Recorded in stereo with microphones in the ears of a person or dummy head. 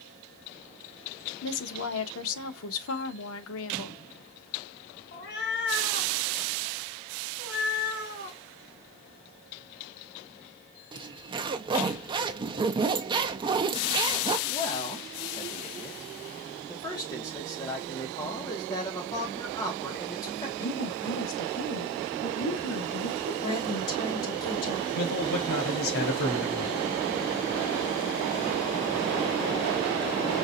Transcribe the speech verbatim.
Missus Wyatt herself was far more agreeable. Well, said the idiot, the first instance that I can recall is that of a Faulkner opera and its effect. Redden turned to Pluto. With what nodded his head affirmatively.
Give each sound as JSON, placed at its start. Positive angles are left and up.
{"t": 1.4, "sound": "a woman speaking", "side_deg": 70, "distance_m": 0.7}
{"t": 5.1, "sound": "a cat meowing", "side_deg": 50, "distance_m": 1.5}
{"t": 10.9, "sound": "a zipper", "side_deg": -25, "distance_m": 0.6}
{"t": 14.5, "sound": "a man speaking", "side_deg": 20, "distance_m": 1.4}
{"t": 20.6, "sound": "a woman speaking", "side_deg": 75, "distance_m": 2.0}
{"t": 23.4, "sound": "a woman speaking", "side_deg": 60, "distance_m": 3.0}
{"t": 24.9, "sound": "a man speaking", "side_deg": 75, "distance_m": 3.0}